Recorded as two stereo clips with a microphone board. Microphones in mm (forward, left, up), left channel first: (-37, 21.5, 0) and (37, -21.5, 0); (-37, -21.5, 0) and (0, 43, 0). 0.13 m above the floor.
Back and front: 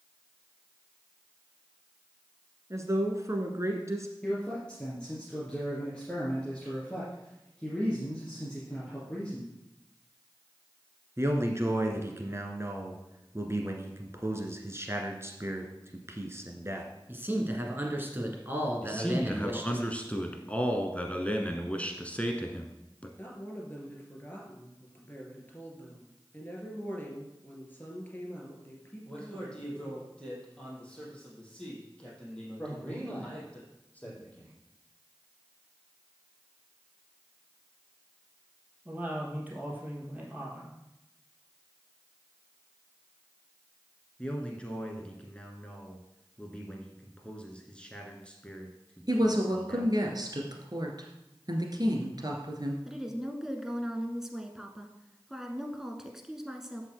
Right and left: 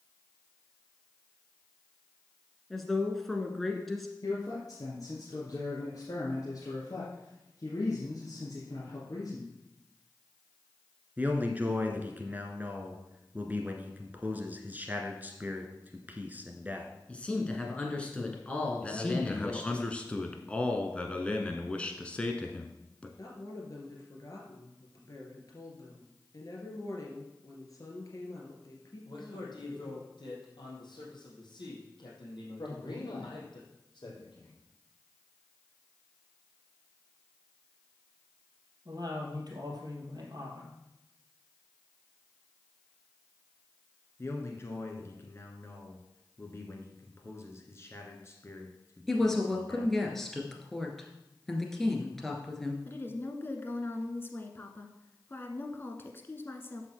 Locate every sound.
2.7 s a woman speaking: 35° right, 1.4 m
4.2 s a man speaking: 135° right, 2.5 m
11.2 s a man speaking: 5° left, 1.4 m
17.1 s a man speaking: 60° right, 1.7 m
18.8 s a man speaking: 165° right, 1.0 m
23.2 s a woman speaking: 145° right, 2.5 m
29.1 s a man speaking: 130° right, 4 m
32.6 s a man speaking: 140° right, 4.5 m
38.9 s a woman speaking: 40° left, 3 m
44.2 s a man speaking: 140° right, 1.6 m
49.1 s a woman speaking: 35° right, 1.7 m
52.9 s a woman speaking: 110° right, 1.2 m